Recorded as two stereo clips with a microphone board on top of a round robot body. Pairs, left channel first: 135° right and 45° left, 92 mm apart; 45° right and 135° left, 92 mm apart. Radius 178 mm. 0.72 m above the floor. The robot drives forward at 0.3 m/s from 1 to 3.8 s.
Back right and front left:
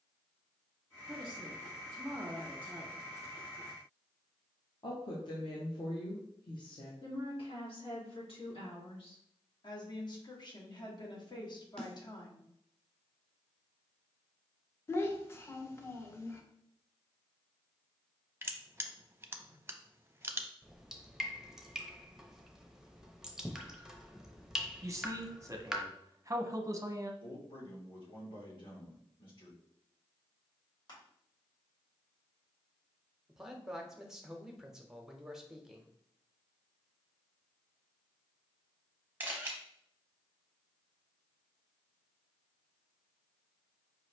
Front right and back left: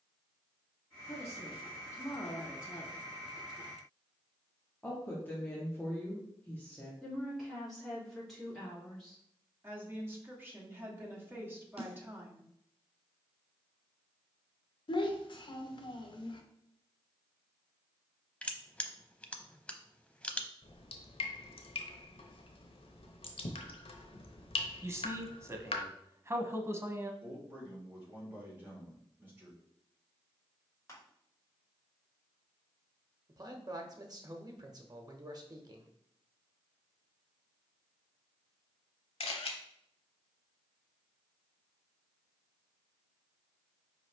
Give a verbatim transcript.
I'll put them in for you, he said. Nimmer calf's head for two hours. As the inscription had been effaced by time. Mitten. You see, said Anne, how helpless I am. Old Brigham was won by a gentleman, Mister Apply the blacksmith's holy principle when you are speaking.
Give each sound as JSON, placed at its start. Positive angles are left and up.
{"t": 1.1, "sound": "a woman speaking", "azimuth_deg": -10, "distance_m": 1.2}
{"t": 4.8, "sound": "a woman speaking", "azimuth_deg": -115, "distance_m": 1.0}
{"t": 7.0, "sound": "a woman speaking", "azimuth_deg": -135, "distance_m": 2.5}
{"t": 9.6, "sound": "a woman speaking", "azimuth_deg": -160, "distance_m": 1.5}
{"t": 11.8, "sound": "a snare drum", "azimuth_deg": 140, "distance_m": 1.0}
{"t": 14.9, "sound": "a child speaking", "azimuth_deg": -70, "distance_m": 1.0}
{"t": 18.4, "sound": "crushing", "azimuth_deg": 20, "distance_m": 0.8}
{"t": 20.6, "sound": "dripping", "azimuth_deg": -40, "distance_m": 0.7}
{"t": 24.8, "sound": "a man speaking", "azimuth_deg": 85, "distance_m": 0.9}
{"t": 27.2, "sound": "a man speaking", "azimuth_deg": -160, "distance_m": 2.0}
{"t": 30.9, "sound": "crushing", "azimuth_deg": -105, "distance_m": 2.0}
{"t": 33.3, "sound": "a man speaking", "azimuth_deg": 125, "distance_m": 1.1}
{"t": 39.2, "sound": "a camera shutter", "azimuth_deg": -30, "distance_m": 0.6}